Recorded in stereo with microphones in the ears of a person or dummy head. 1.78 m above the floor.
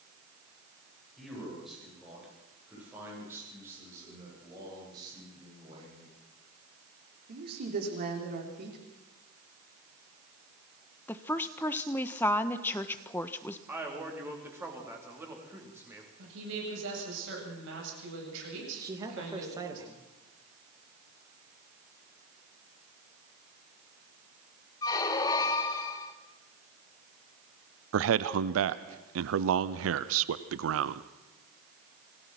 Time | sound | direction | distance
1.2 | a man speaking | centre (ahead or behind) | 10 m
7.3 | a man speaking | 45° right (ahead or behind) | 3.5 m
11.1 | a woman speaking | 10° left (ahead or behind) | 1.3 m
13.7 | a man speaking | 10° right (ahead or behind) | 4 m
16.2 | a woman speaking | 75° right (ahead or behind) | 8.5 m
18.8 | a man speaking | 20° right (ahead or behind) | 2.5 m
24.8 | a squeak | 20° left (ahead or behind) | 1.5 m
27.9 | a man speaking | 75° right (ahead or behind) | 0.7 m